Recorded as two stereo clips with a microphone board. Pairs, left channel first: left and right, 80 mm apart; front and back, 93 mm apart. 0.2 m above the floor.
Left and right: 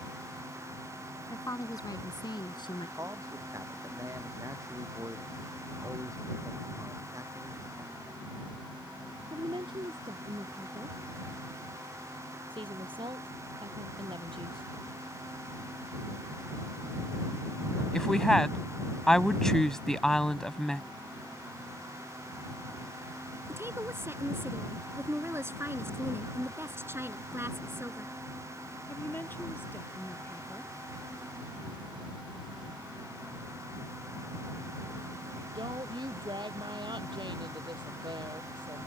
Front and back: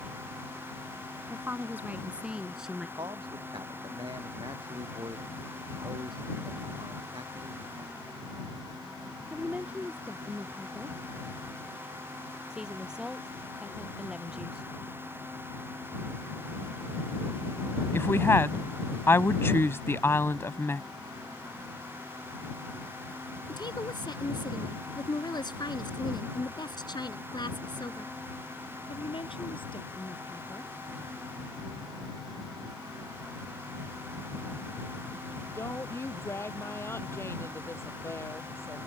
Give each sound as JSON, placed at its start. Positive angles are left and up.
{"t": 1.3, "sound": "a woman speaking", "azimuth_deg": 130}
{"t": 3.0, "sound": "a man speaking", "azimuth_deg": -145}
{"t": 9.3, "sound": "a woman speaking", "azimuth_deg": -105}
{"t": 12.5, "sound": "a woman speaking", "azimuth_deg": -100}
{"t": 17.9, "sound": "a woman speaking", "azimuth_deg": 15}
{"t": 23.5, "sound": "a woman speaking", "azimuth_deg": -35}
{"t": 28.9, "sound": "a woman speaking", "azimuth_deg": 25}
{"t": 35.5, "sound": "a woman speaking", "azimuth_deg": -65}